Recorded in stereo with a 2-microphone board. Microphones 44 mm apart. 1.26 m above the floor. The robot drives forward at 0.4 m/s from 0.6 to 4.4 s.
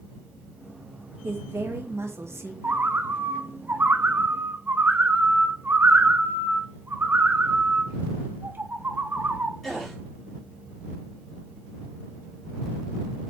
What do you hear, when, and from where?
1.2 s a woman speaking: 70° right (ahead or behind), 1.0 m; by 2.5 s 75° right (ahead or behind), 1.0 m
2.6 s a bird: 55° right (ahead or behind), 0.7 m; by 9.5 s 50° right (ahead or behind), 0.8 m
9.6 s a gasp: centre (ahead or behind), 2 m